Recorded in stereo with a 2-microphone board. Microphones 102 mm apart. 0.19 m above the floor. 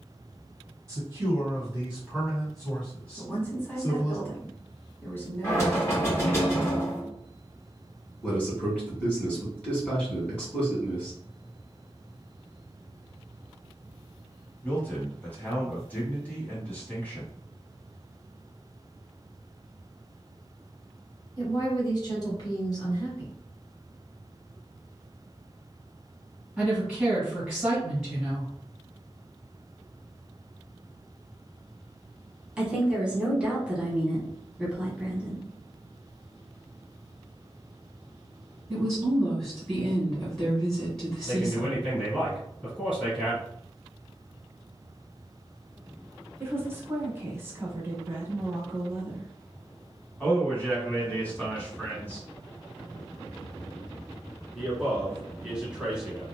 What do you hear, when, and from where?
0.9 s a man speaking: 30° right (ahead or behind), 1.7 m; by 4.2 s 30° left (ahead or behind), 2 m
3.2 s a woman speaking: 20° left (ahead or behind), 1.1 m
5.4 s knocking: 25° left (ahead or behind), 1.7 m
8.2 s a man speaking: 15° left (ahead or behind), 2.0 m
14.6 s a man speaking: 15° left (ahead or behind), 1.3 m
21.4 s a woman speaking: 40° left (ahead or behind), 1.3 m
26.6 s a woman speaking: 5° right (ahead or behind), 1.6 m
32.6 s a woman speaking: 10° right (ahead or behind), 1.2 m
38.7 s a woman speaking: 10° left (ahead or behind), 1.9 m
41.3 s a man speaking: 5° right (ahead or behind), 1.6 m
46.4 s a woman speaking: 20° right (ahead or behind), 1.0 m
50.2 s a man speaking: 15° left (ahead or behind), 1.3 m
54.5 s a man speaking: 10° right (ahead or behind), 1.1 m